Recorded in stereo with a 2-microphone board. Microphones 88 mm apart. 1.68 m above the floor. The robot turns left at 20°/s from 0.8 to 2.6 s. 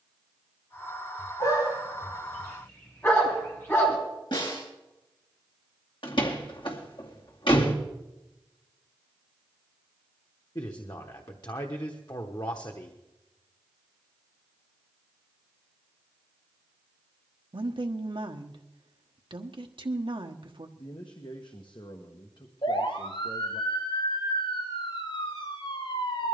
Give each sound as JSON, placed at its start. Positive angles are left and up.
{"t": 1.4, "sound": "a dog barking", "side_deg": 50, "distance_m": 5.0}
{"t": 4.3, "sound": "a snare drum", "side_deg": 65, "distance_m": 8.0}
{"t": 6.0, "sound": "a door slam", "side_deg": 75, "distance_m": 2.5}
{"t": 10.6, "sound": "a man speaking", "side_deg": 50, "distance_m": 1.1}
{"t": 17.5, "sound": "a woman speaking", "side_deg": -70, "distance_m": 1.3}
{"t": 20.8, "sound": "a man speaking", "side_deg": 65, "distance_m": 1.2}
{"t": 22.6, "sound": "a siren", "side_deg": 75, "distance_m": 9.5}